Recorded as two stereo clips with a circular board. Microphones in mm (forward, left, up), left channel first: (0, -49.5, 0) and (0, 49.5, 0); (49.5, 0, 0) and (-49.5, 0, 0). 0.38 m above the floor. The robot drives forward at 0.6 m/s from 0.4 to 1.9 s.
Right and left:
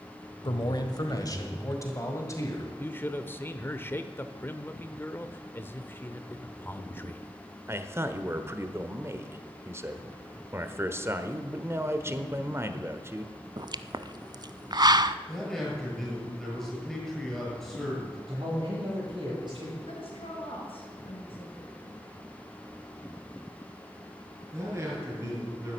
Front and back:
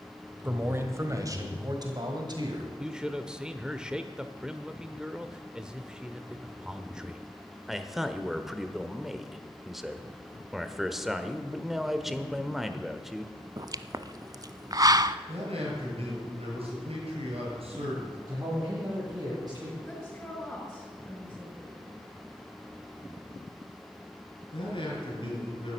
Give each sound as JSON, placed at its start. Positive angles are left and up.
{"t": 0.5, "sound": "a man speaking", "azimuth_deg": -115, "distance_m": 1.3}
{"t": 2.8, "sound": "a man speaking", "azimuth_deg": -110, "distance_m": 0.8}
{"t": 7.7, "sound": "a man speaking", "azimuth_deg": 95, "distance_m": 1.0}
{"t": 13.6, "sound": "a pop", "azimuth_deg": 130, "distance_m": 0.5}
{"t": 15.3, "sound": "a man speaking", "azimuth_deg": 180, "distance_m": 8.0}
{"t": 18.3, "sound": "a man speaking", "azimuth_deg": 130, "distance_m": 7.0}
{"t": 19.8, "sound": "a woman speaking", "azimuth_deg": -75, "distance_m": 5.5}
{"t": 24.5, "sound": "a man speaking", "azimuth_deg": 25, "distance_m": 5.0}